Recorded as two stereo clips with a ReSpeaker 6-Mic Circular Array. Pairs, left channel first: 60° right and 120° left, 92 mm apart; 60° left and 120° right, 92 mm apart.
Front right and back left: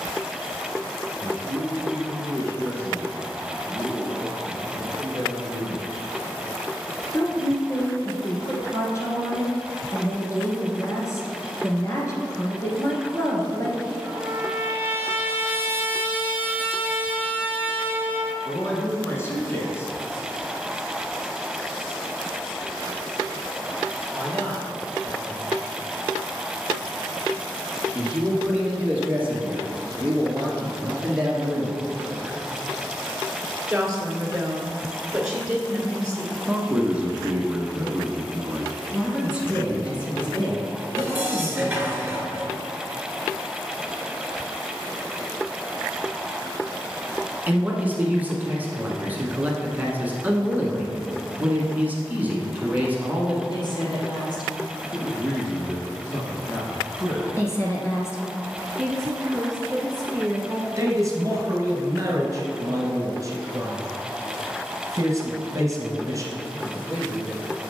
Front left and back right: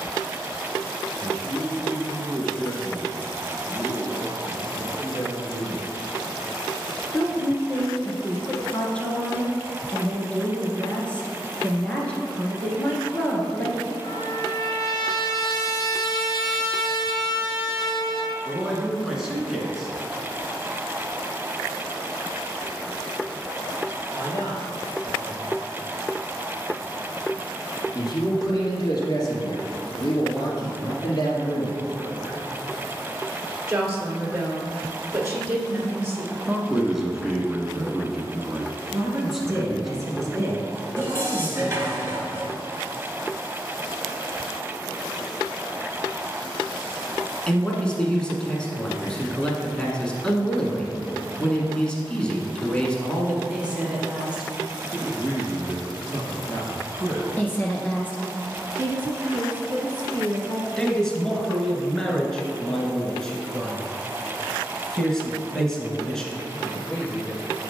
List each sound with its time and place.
1.2 s a man speaking: 160° left, 1.5 m; by 6.6 s 15° right, 4 m
7.1 s a woman speaking: 15° right, 1.7 m
14.0 s a trumpet: 60° left, 1.2 m
18.4 s a man speaking: 45° right, 1.4 m
24.1 s a man speaking: 10° left, 2.5 m
27.9 s a man speaking: 50° left, 1.7 m
33.7 s a woman speaking: 165° right, 1.5 m
36.5 s a man speaking: 165° left, 1.1 m
38.9 s a woman speaking: 105° right, 1.7 m
41.0 s dishes clattering: 175° right, 1.3 m
47.5 s a man speaking: 120° left, 1.2 m
53.5 s a woman speaking: 45° right, 2 m
54.9 s a man speaking: 5° right, 2.5 m
57.4 s a woman speaking: 5° right, 1.9 m
58.8 s a woman speaking: 115° left, 1.9 m
60.8 s a man speaking: 140° left, 1.3 m
66.6 s a man speaking: 55° left, 1.1 m